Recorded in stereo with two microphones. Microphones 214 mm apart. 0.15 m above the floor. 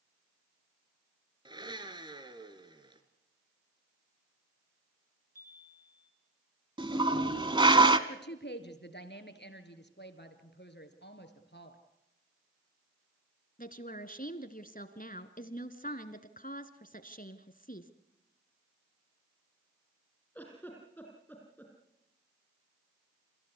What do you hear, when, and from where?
1.4 s a blender: 20° right (ahead or behind), 1.9 m
5.3 s a chime: 10° left (ahead or behind), 1.7 m
6.8 s a toilet flushing: 25° right (ahead or behind), 1.1 m
8.1 s a woman speaking: 55° left (ahead or behind), 2.5 m
13.6 s a woman speaking: 40° left (ahead or behind), 1.5 m
20.4 s a giggle: 5° left (ahead or behind), 6.5 m